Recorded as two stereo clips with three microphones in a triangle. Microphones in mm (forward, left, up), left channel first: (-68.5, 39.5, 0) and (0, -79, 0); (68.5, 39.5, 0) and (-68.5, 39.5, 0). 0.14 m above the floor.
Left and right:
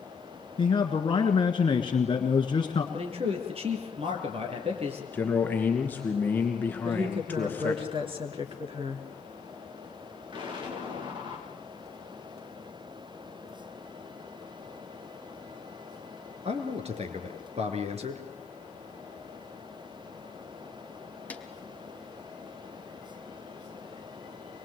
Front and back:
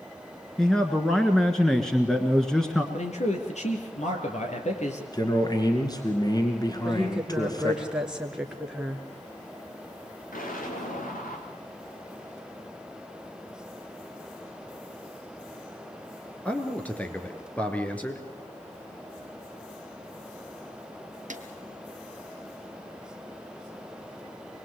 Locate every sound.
0.6 s a man speaking: 85° left, 1.5 m
2.9 s a man speaking: 20° right, 3.5 m
5.1 s a man speaking: 50° left, 2.5 m
6.8 s a woman speaking: 95° right, 2.5 m
10.3 s an explosion: 5° right, 5 m
16.4 s a man speaking: 75° right, 2.5 m
21.3 s a snare drum: 160° right, 1.5 m